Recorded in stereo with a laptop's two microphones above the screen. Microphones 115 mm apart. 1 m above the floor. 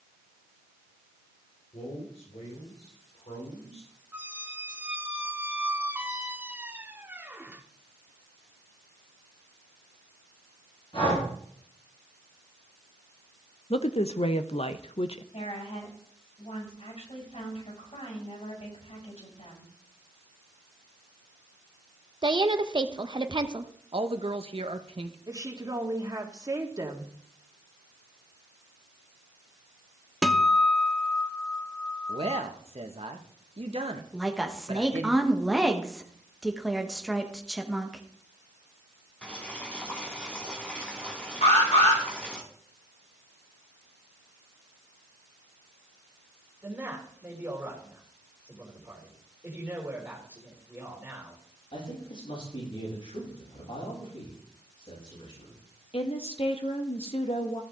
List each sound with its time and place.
1.7 s a man speaking: 85° left, 3 m
4.1 s a squeak: 15° right (ahead or behind), 0.8 m
10.9 s breathing: 55° left (ahead or behind), 6 m
13.7 s a woman speaking: 60° left (ahead or behind), 0.6 m
15.3 s a woman speaking: 65° left (ahead or behind), 6.5 m
22.2 s a woman speaking: 40° right (ahead or behind), 0.7 m
23.9 s a man speaking: 55° right (ahead or behind), 0.9 m
25.3 s a woman speaking: 30° right (ahead or behind), 1.8 m
30.2 s a guitar: centre (ahead or behind), 0.8 m
32.1 s a man speaking: 55° right (ahead or behind), 1.3 m
34.1 s a woman speaking: 5° right (ahead or behind), 1.0 m
39.2 s boiling: 10° left (ahead or behind), 1.9 m
41.4 s an alarm: 80° left, 4 m
46.6 s a man speaking: 15° right (ahead or behind), 3 m
51.7 s a man speaking: 75° left (ahead or behind), 6 m
55.9 s a woman speaking: 55° left (ahead or behind), 1.4 m